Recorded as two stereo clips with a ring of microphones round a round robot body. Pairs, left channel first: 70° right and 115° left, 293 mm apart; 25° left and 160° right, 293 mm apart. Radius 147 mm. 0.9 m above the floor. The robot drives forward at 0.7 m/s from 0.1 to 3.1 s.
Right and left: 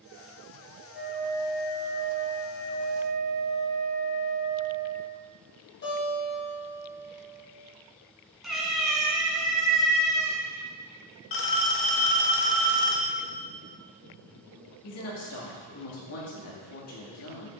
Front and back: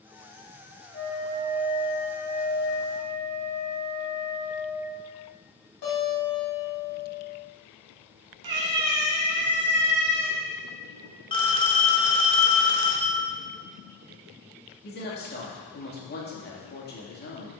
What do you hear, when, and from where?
0.9 s a flute: 130° right, 1.8 m; by 5.2 s 155° right, 3 m
5.8 s a guitar: 10° right, 4 m
8.4 s a cat meowing: 160° right, 2 m
11.3 s a phone ringing: 50° right, 1.1 m
14.8 s a woman speaking: 35° right, 1.9 m